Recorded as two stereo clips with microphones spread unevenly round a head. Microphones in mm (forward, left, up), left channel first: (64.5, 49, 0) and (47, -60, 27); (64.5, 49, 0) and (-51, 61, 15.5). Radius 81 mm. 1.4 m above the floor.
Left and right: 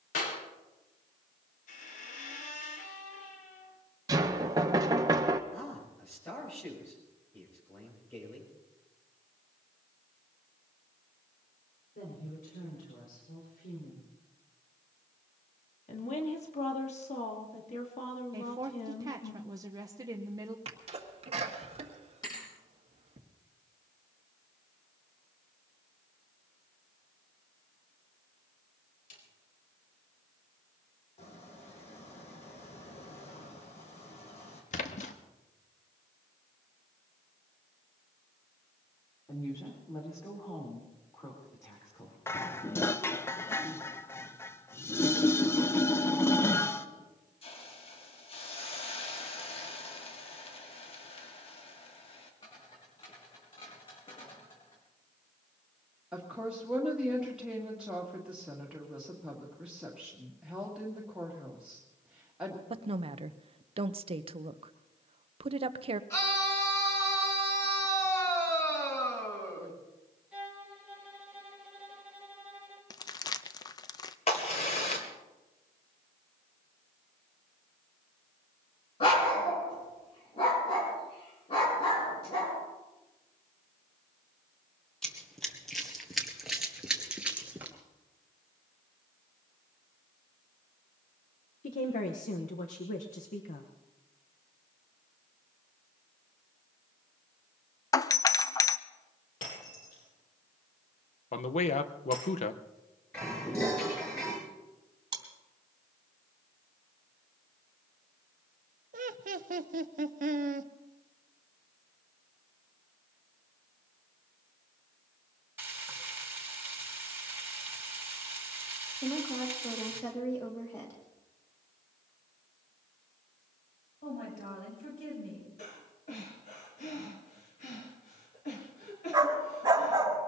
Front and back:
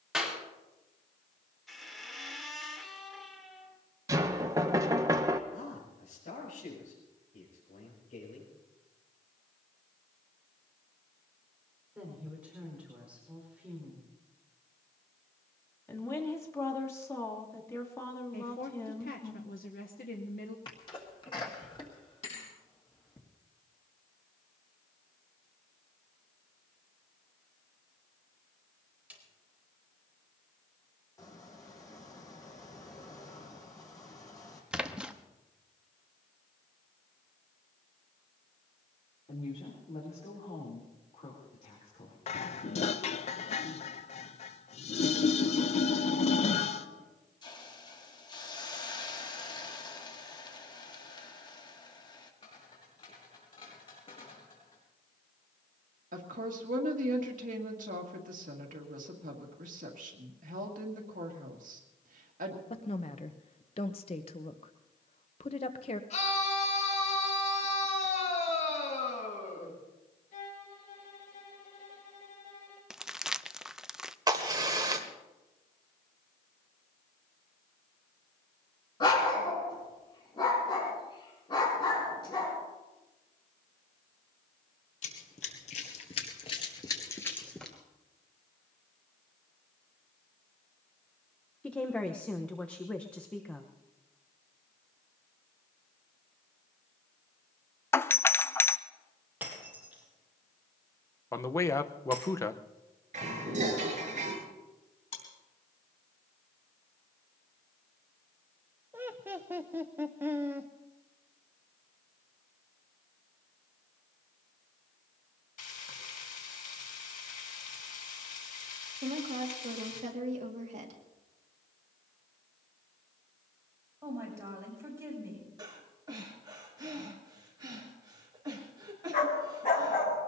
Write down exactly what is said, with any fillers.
Ah, a star shoots! He exclaimed gaily. Then he returned to us full fuming. And when his brothers saw that their father loved him... A fourth detachment was arrested in the middle... Anusha, let us go home, croaked the tax collector. Of course, one of the entertainments offered the senator was a public reception held in the courthouse. And but no matter, don't stay to look. Put it up carefully. She came very soon to what she wished to speak of. On the way up, Waputa... Inner clouds floating feathery overhead. Oh, my darling, forgive me.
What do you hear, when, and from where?
0.1 s a clap: 90° left, 3 m
1.7 s a squeak: 85° left, 1.9 m
4.1 s knocking: 135° right, 0.5 m
5.5 s a man speaking: 10° left, 6 m
11.9 s a woman speaking: 95° left, 4.5 m
15.9 s a woman speaking: 60° left, 2.5 m
18.3 s a woman speaking: 45° right, 0.8 m
20.6 s a sneeze: 65° right, 1.5 m
22.2 s a thud: 25° left, 3.5 m
29.1 s a snare drum: 95° left, 4.5 m
31.2 s a squeak: 55° left, 3 m
34.7 s a splash: 100° left, 1.0 m
39.3 s a woman speaking: 20° left, 3.5 m
42.3 s dishes clattering: 5° left, 0.6 m
47.4 s a hiss: 45° left, 2.5 m
52.4 s footsteps: 40° left, 5.5 m; by 54.8 s 35° left, 4 m
56.1 s a woman speaking: 175° left, 2 m
62.7 s a woman speaking: 60° right, 0.7 m
66.1 s a scream: 15° left, 8 m
70.3 s a violin: 15° right, 5 m
72.9 s crumpling: 85° left, 0.5 m
74.3 s a crack: 135° left, 1.7 m
79.0 s a dog barking: 45° left, 6 m
85.0 s running footsteps: 15° right, 2.5 m; by 87.8 s 110° right, 1.5 m
91.6 s a woman speaking: 75° left, 1.0 m
97.9 s a doorbell: 50° left, 0.5 m
99.4 s breaking glass: 100° left, 4.5 m
101.3 s a man speaking: 60° left, 0.9 m
103.1 s dishes clattering: 160° left, 7 m
105.1 s chewing: 60° right, 3 m
108.9 s laughter: 105° right, 0.7 m
115.6 s frying: 25° right, 6 m
119.0 s a woman speaking: 160° left, 2 m
124.0 s a woman speaking: 105° left, 7.5 m
125.6 s breathing: 120° left, 3 m
129.1 s a dog barking: 45° right, 5.5 m